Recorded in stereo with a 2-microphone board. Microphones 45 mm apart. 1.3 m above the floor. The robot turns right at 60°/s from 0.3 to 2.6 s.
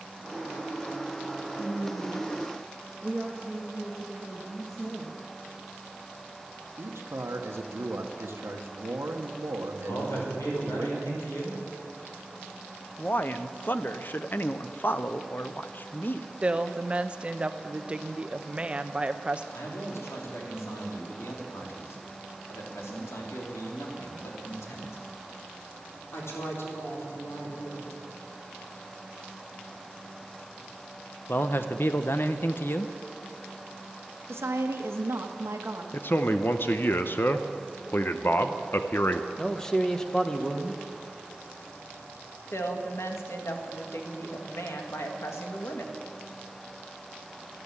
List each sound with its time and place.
1.6 s a woman speaking: 110° left, 1.7 m; by 5.2 s 175° left, 1.7 m
6.8 s a man speaking: 65° right (ahead or behind), 1.1 m
9.9 s a man speaking: 70° left (ahead or behind), 5 m
13.0 s a man speaking: 45° left (ahead or behind), 0.7 m
16.4 s a woman speaking: 25° right (ahead or behind), 0.7 m
19.5 s a man speaking: 85° left, 3.5 m
26.1 s a woman speaking: 65° left (ahead or behind), 4 m
31.3 s a man speaking: 55° left (ahead or behind), 0.6 m
34.3 s a woman speaking: 65° right (ahead or behind), 1.2 m
35.9 s a man speaking: 50° left (ahead or behind), 0.7 m
39.4 s a man speaking: 10° left (ahead or behind), 1.0 m
42.5 s a woman speaking: 75° left (ahead or behind), 1.8 m